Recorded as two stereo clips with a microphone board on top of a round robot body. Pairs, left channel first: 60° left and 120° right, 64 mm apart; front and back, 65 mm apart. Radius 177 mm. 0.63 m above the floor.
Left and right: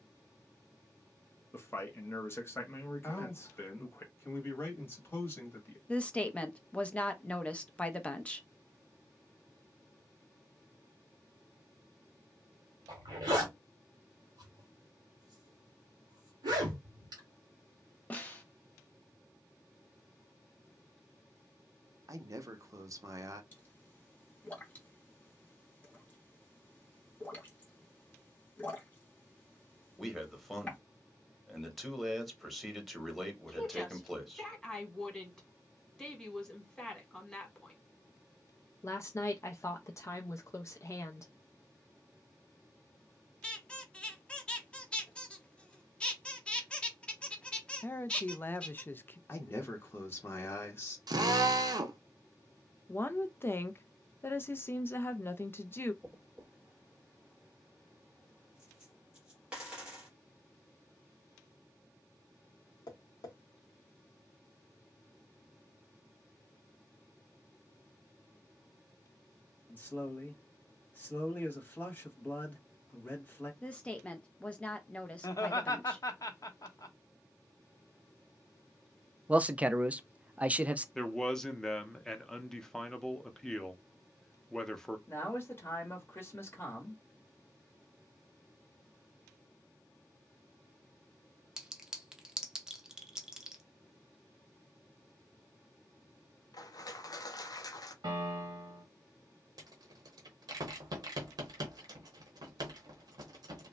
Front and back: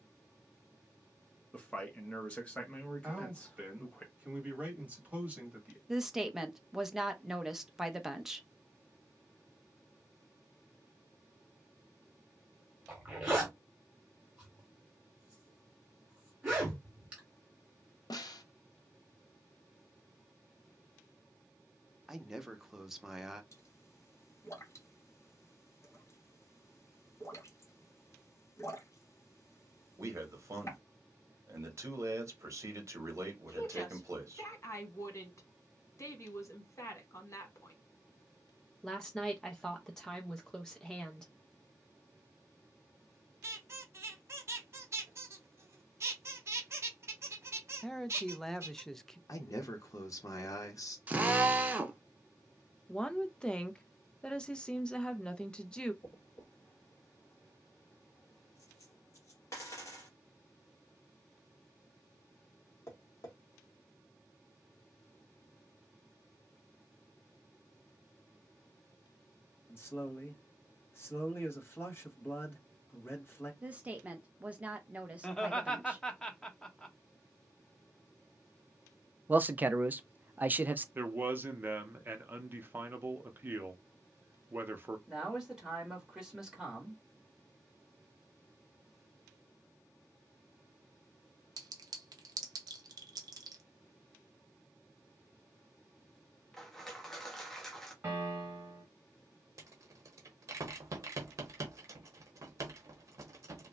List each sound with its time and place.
1.5 s a man speaking: 55° left, 0.9 m
3.0 s a man speaking: 115° left, 1.1 m
5.9 s a woman speaking: 105° left, 0.7 m
12.9 s a zipper: 105° right, 0.7 m
18.1 s a snare drum: 5° right, 0.6 m
22.1 s a man speaking: 100° right, 0.8 m
23.5 s a pop: 5° left, 1.4 m
30.0 s a man speaking: 150° left, 1.2 m
33.5 s a woman speaking: 20° right, 1.5 m
38.8 s a woman speaking: 75° left, 0.6 m
43.4 s a squeak: 135° left, 0.7 m
47.8 s a man speaking: 80° left, 0.5 m
49.3 s a man speaking: 10° left, 0.8 m
51.1 s a drill: 115° right, 0.6 m
52.9 s a woman speaking: 65° left, 0.5 m
56.0 s a dropped coin: 40° right, 0.7 m
62.9 s tapping: 45° left, 0.6 m
69.7 s a man speaking: 15° left, 1.4 m
73.6 s a woman speaking: 125° left, 0.6 m
75.2 s laughter: 75° left, 0.9 m
79.3 s a man speaking: 165° right, 0.5 m
81.0 s a man speaking: 140° left, 0.8 m
85.1 s a man speaking: 95° left, 1.3 m
91.6 s a clink: 160° left, 0.5 m
96.5 s crushing: 85° left, 0.6 m
98.0 s a piano: 130° right, 0.8 m
99.6 s a rattle: 140° right, 0.6 m